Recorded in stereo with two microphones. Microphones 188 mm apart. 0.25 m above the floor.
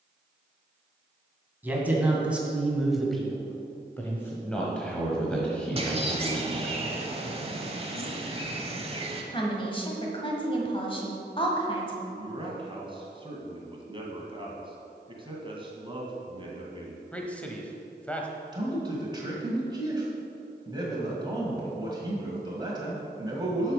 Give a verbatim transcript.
Yet did not this plea move the people, but inflamed them. Not, however, that he might receive his revenge. Combination for cleansing and polishing all kinds of The metal. rat house certainly was never a palace, except as love may have been. Great cities, fast. Don't do the trick in a jiff. Nebuchadnezzar, but what he wrote the letter never will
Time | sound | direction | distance
1.6 | a man speaking | 10° right (ahead or behind) | 1.8 m
4.4 | a man speaking | 5° left (ahead or behind) | 1.1 m
5.8 | a bird | 30° right (ahead or behind) | 1.0 m
9.3 | a woman speaking | 30° left (ahead or behind) | 1.4 m
12.1 | a man speaking | 30° right (ahead or behind) | 1.6 m
17.1 | a man speaking | 5° left (ahead or behind) | 1.0 m
18.5 | a man speaking | 25° right (ahead or behind) | 1.8 m